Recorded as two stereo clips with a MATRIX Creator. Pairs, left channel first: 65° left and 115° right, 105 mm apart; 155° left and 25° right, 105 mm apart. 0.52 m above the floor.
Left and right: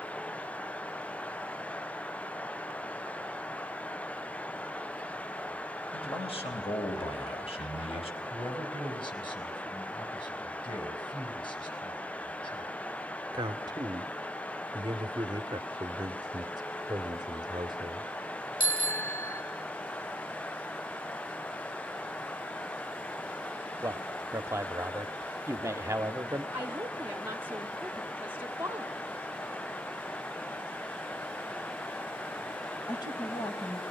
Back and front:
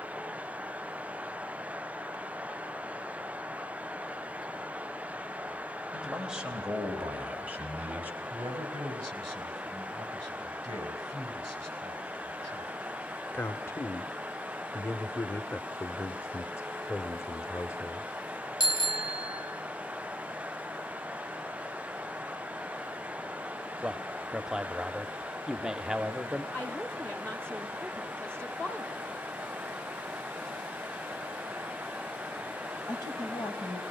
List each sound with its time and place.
5.9 s a man speaking: 60° left, 3 m; by 8.2 s 50° left, 4 m
8.3 s a man speaking: 25° left, 5 m
13.3 s a man speaking: 145° right, 1.1 m
18.6 s a bicycle bell: 25° left, 4 m
23.8 s a man speaking: 100° right, 0.9 m
26.5 s a woman speaking: 145° right, 0.9 m
32.9 s a woman speaking: 110° left, 3 m